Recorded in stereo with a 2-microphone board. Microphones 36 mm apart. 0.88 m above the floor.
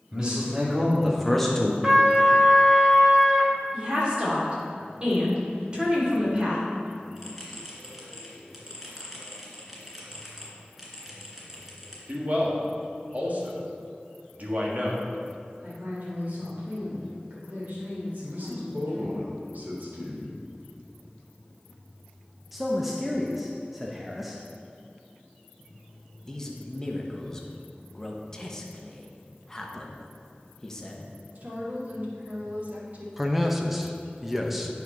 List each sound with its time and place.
0.1 s a man speaking: 25° right (ahead or behind), 2.5 m; by 1.7 s 20° left (ahead or behind), 1.1 m
1.8 s a trumpet: 10° right (ahead or behind), 1.6 m
3.7 s a woman speaking: 30° right (ahead or behind), 3 m
7.2 s a bell: 10° right (ahead or behind), 2.5 m
12.1 s a man speaking: 45° right (ahead or behind), 1.8 m
15.6 s a woman speaking: 50° right (ahead or behind), 2.5 m
18.2 s a man speaking: 55° right (ahead or behind), 2.5 m
22.5 s a man speaking: 5° right (ahead or behind), 0.8 m
26.2 s a man speaking: 15° left (ahead or behind), 1.1 m
31.4 s a woman speaking: 45° right (ahead or behind), 2 m
33.2 s a man speaking: 5° right (ahead or behind), 0.8 m